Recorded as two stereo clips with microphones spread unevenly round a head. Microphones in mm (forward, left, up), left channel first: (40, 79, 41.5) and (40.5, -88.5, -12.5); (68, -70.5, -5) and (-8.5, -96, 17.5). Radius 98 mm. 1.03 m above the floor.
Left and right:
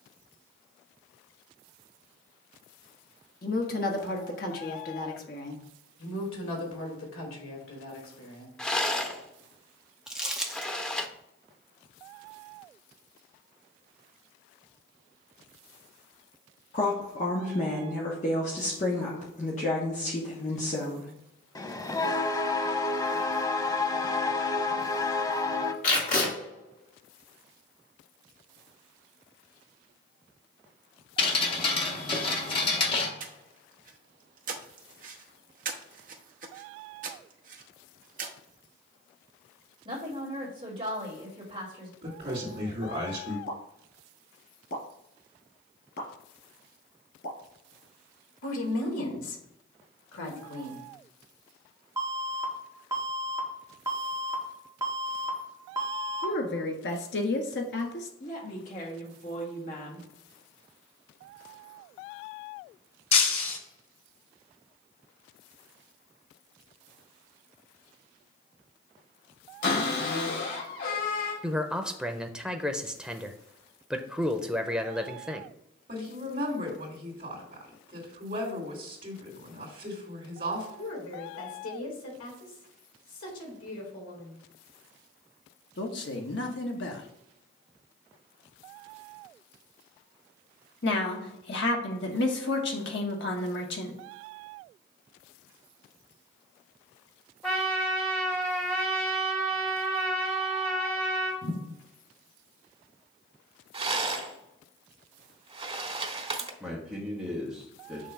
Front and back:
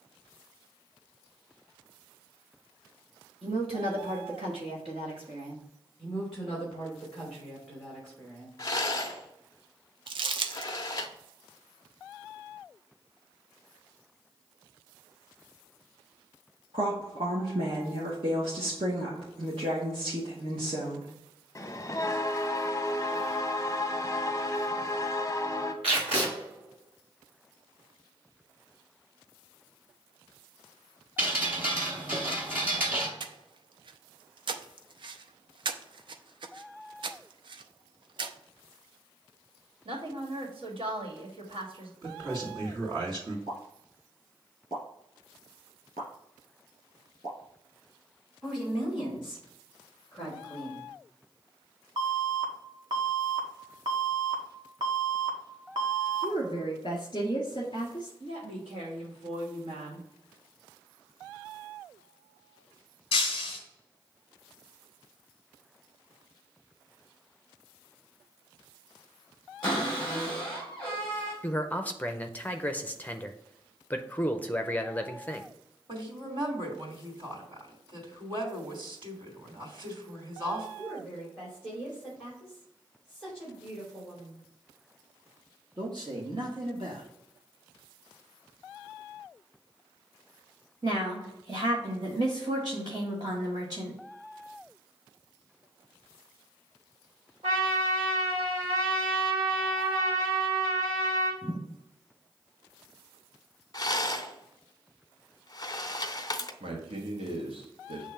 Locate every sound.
3.4 s a woman speaking: 140° left, 1.1 m
6.0 s a woman speaking: 105° left, 2.5 m
8.6 s a rattle: 55° left, 0.6 m
10.1 s crumpling: 160° right, 0.7 m
16.7 s a woman speaking: 150° left, 1.1 m
21.6 s a bell: 10° left, 0.7 m
25.8 s tape being pulled: 145° left, 2.5 m
31.2 s dripping: 135° left, 0.8 m
33.2 s breathing: 140° right, 0.6 m
39.9 s a woman speaking: 150° right, 2.5 m
42.0 s a man speaking: 130° right, 2.5 m
43.5 s a pop: 90° left, 2.5 m
48.4 s a woman speaking: 105° left, 1.9 m
52.0 s an alarm: 135° right, 1.4 m
56.2 s a woman speaking: 75° left, 1.6 m
58.2 s a woman speaking: 150° left, 1.7 m
63.1 s breaking glass: 65° left, 1.1 m
69.6 s a cupboard door: 105° left, 3.5 m
71.4 s a man speaking: 25° right, 0.5 m
75.9 s a woman speaking: 135° right, 2.5 m
80.8 s a woman speaking: 105° left, 2.5 m
85.8 s a man speaking: 130° left, 1.1 m
90.8 s a woman speaking: 130° left, 1.4 m
97.4 s a trumpet: 175° left, 2 m
101.4 s a thud: 85° left, 2.5 m
103.7 s a rattle: 25° right, 0.8 m
106.6 s a man speaking: 175° right, 1.1 m